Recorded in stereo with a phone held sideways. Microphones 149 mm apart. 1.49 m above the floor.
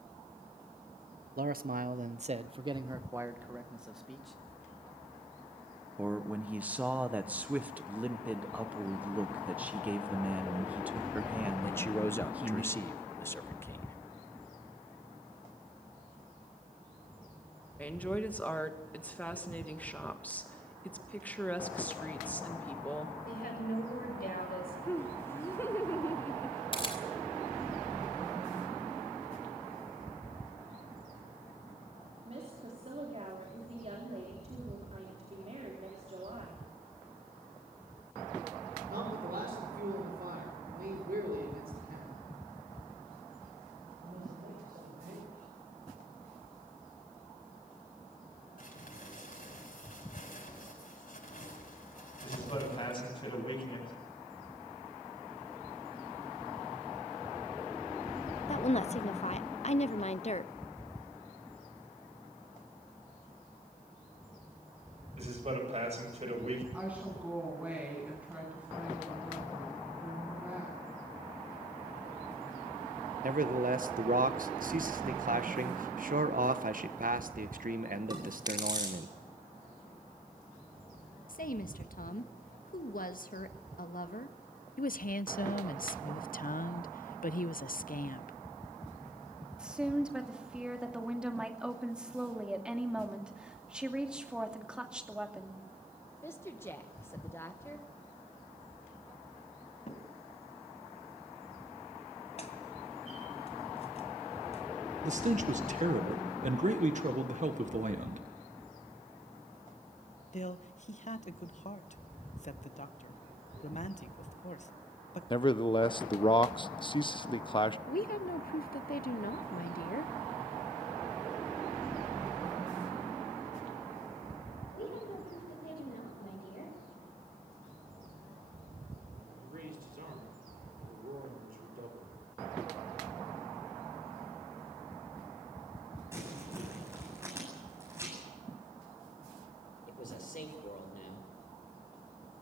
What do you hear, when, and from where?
1.4 s a man speaking: 80° right, 0.9 m; by 4.4 s centre (ahead or behind), 1.6 m
6.0 s a man speaking: 10° right (ahead or behind), 0.9 m
11.6 s a man speaking: 15° left (ahead or behind), 0.9 m
17.8 s a woman speaking: 10° left (ahead or behind), 2 m
23.2 s a woman speaking: 80° left, 7 m
24.9 s laughter: 15° left (ahead or behind), 1.1 m
26.7 s a camera shutter: 35° left (ahead or behind), 3 m
32.2 s a woman speaking: 45° right (ahead or behind), 4 m
38.9 s a man speaking: 85° right, 5 m
44.0 s a man speaking: 75° right (ahead or behind), 7.5 m
48.6 s crumpling: 65° left (ahead or behind), 8.5 m
52.2 s a man speaking: 35° left (ahead or behind), 10 m
58.5 s a woman speaking: 45° left (ahead or behind), 0.6 m
65.2 s a man speaking: 50° right (ahead or behind), 8.5 m
66.7 s a woman speaking: 10° right (ahead or behind), 9.5 m
73.2 s a man speaking: 65° right (ahead or behind), 1.4 m
78.1 s chewing: 30° right (ahead or behind), 5.5 m
81.3 s a woman speaking: 70° left (ahead or behind), 1.5 m
84.8 s a woman speaking: 70° left (ahead or behind), 0.6 m
89.6 s a woman speaking: 5° right (ahead or behind), 2.5 m
96.2 s a woman speaking: 15° left (ahead or behind), 1.5 m
99.9 s a crack: 45° left (ahead or behind), 2.5 m
105.0 s a man speaking: 55° right (ahead or behind), 1.5 m
110.3 s a man speaking: 50° left (ahead or behind), 1.0 m
115.3 s a man speaking: 35° left (ahead or behind), 0.7 m
117.9 s a woman speaking: 75° left (ahead or behind), 0.8 m
124.7 s a woman speaking: 80° left, 7 m
129.4 s a man speaking: 75° right (ahead or behind), 5.5 m
136.1 s crumpling: 20° right (ahead or behind), 9 m
139.9 s a man speaking: 65° left (ahead or behind), 4.5 m